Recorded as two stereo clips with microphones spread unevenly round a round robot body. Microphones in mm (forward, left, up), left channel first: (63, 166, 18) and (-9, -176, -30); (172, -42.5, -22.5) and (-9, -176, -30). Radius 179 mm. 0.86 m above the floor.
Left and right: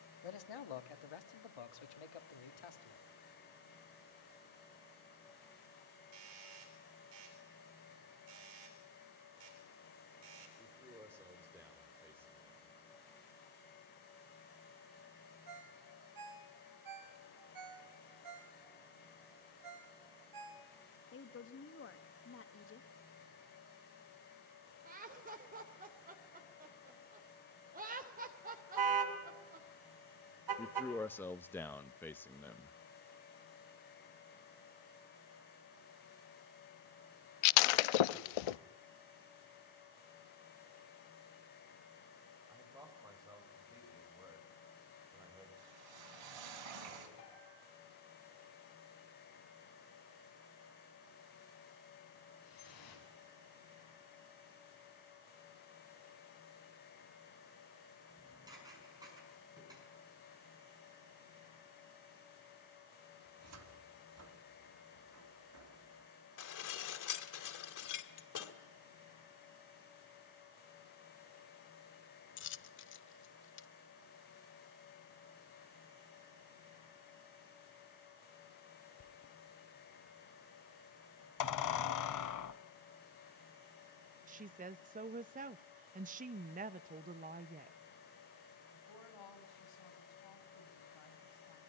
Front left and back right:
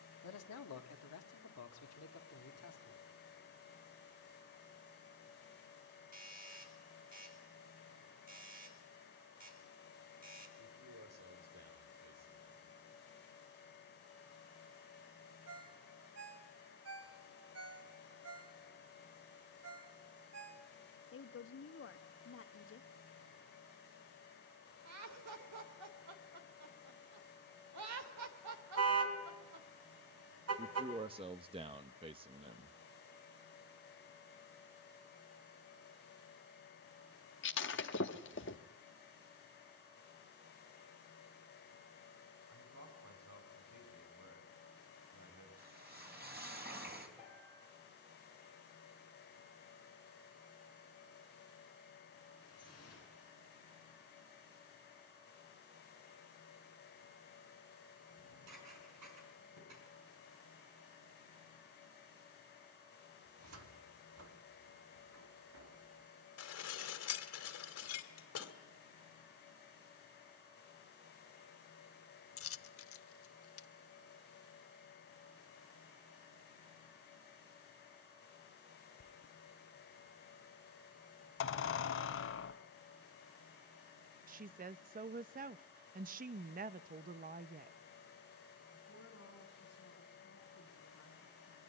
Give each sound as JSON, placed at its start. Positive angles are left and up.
{"t": 0.2, "sound": "a man speaking", "azimuth_deg": 50, "distance_m": 1.9}
{"t": 6.1, "sound": "a doorbell", "azimuth_deg": -95, "distance_m": 7.5}
{"t": 10.6, "sound": "a man speaking", "azimuth_deg": 175, "distance_m": 3.5}
{"t": 15.5, "sound": "a ringtone", "azimuth_deg": -140, "distance_m": 4.0}
{"t": 21.1, "sound": "a woman speaking", "azimuth_deg": 20, "distance_m": 1.6}
{"t": 24.9, "sound": "laughter", "azimuth_deg": -170, "distance_m": 2.5}
{"t": 28.8, "sound": "a car horn", "azimuth_deg": -135, "distance_m": 3.5}
{"t": 30.6, "sound": "a man speaking", "azimuth_deg": 170, "distance_m": 0.5}
{"t": 37.4, "sound": "breaking glass", "azimuth_deg": 95, "distance_m": 0.6}
{"t": 42.5, "sound": "a man speaking", "azimuth_deg": 180, "distance_m": 5.5}
{"t": 45.6, "sound": "a whoosh", "azimuth_deg": -95, "distance_m": 5.5}
{"t": 47.2, "sound": "a piano", "azimuth_deg": 125, "distance_m": 6.5}
{"t": 52.4, "sound": "dripping", "azimuth_deg": 115, "distance_m": 8.5}
{"t": 58.1, "sound": "dishes clattering", "azimuth_deg": 175, "distance_m": 6.5}
{"t": 63.2, "sound": "a cupboard door", "azimuth_deg": -145, "distance_m": 2.0}
{"t": 66.4, "sound": "dishes clattering", "azimuth_deg": 40, "distance_m": 2.5}
{"t": 72.4, "sound": "a dropped coin", "azimuth_deg": 25, "distance_m": 0.9}
{"t": 79.0, "sound": "a squeak", "azimuth_deg": 55, "distance_m": 1.3}
{"t": 84.3, "sound": "a woman speaking", "azimuth_deg": -140, "distance_m": 0.5}
{"t": 88.7, "sound": "a woman speaking", "azimuth_deg": 100, "distance_m": 6.5}